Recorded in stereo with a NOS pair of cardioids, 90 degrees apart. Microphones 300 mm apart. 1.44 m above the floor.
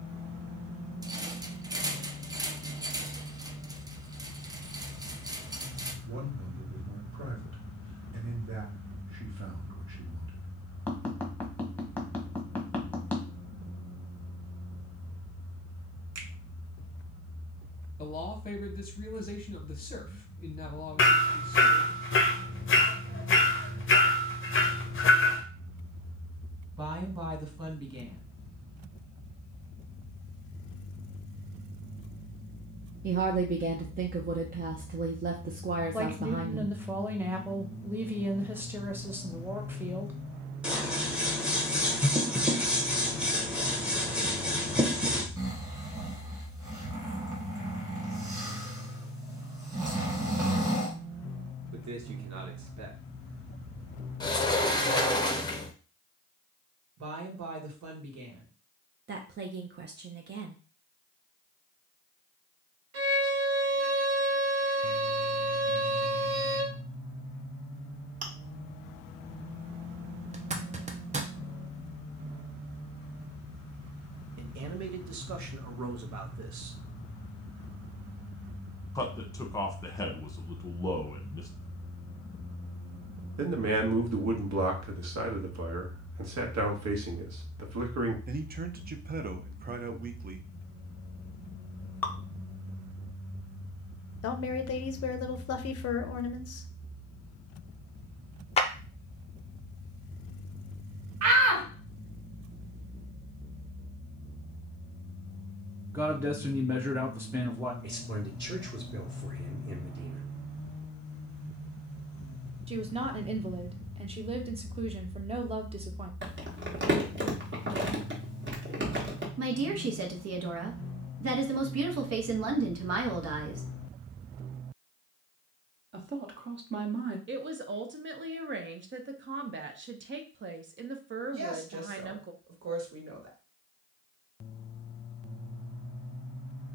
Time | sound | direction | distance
1.0 | a rattle | 15° right | 0.5 m
6.0 | a man speaking | 50° right | 1.3 m
10.9 | tapping | 5° left | 1.0 m
16.1 | a finger snap | 55° right | 1.0 m
18.0 | a man speaking | 20° left | 0.9 m
21.0 | hammering | 40° left | 0.7 m
26.7 | a woman speaking | 15° right | 1.6 m
33.0 | a woman speaking | 30° right | 0.7 m
35.9 | a woman speaking | 5° right | 1.0 m
40.6 | scissors | 5° right | 0.9 m
45.4 | snoring | 10° right | 1.5 m
51.7 | a man speaking | 70° right | 1.2 m
54.2 | a sliding door | 15° left | 0.7 m
57.0 | a woman speaking | 70° right | 1.4 m
59.1 | a woman speaking | 35° right | 0.7 m
62.9 | a violin | 55° right | 1.2 m
68.2 | chewing | 25° right | 1.2 m
70.3 | a zipper | 25° right | 0.6 m
74.4 | a man speaking | 70° right | 0.9 m
79.0 | a man speaking | 10° left | 1.0 m
83.4 | a man speaking | 60° right | 1.0 m
88.3 | a man speaking | 30° right | 0.6 m
92.0 | dripping | 5° left | 0.6 m
94.2 | a woman speaking | 55° left | 0.7 m
98.6 | a clap | 20° left | 0.6 m
101.2 | a shout | 65° right | 1.1 m
105.9 | a man speaking | 10° right | 0.6 m
107.8 | a man speaking | 35° right | 1.2 m
112.7 | a woman speaking | 20° right | 0.8 m
116.2 | crumpling | 40° right | 1.2 m
119.4 | a woman speaking | 55° right | 0.9 m
125.9 | a woman speaking | 40° right | 1.0 m
127.3 | a woman speaking | 40° right | 0.7 m
131.3 | a woman speaking | 60° right | 1.3 m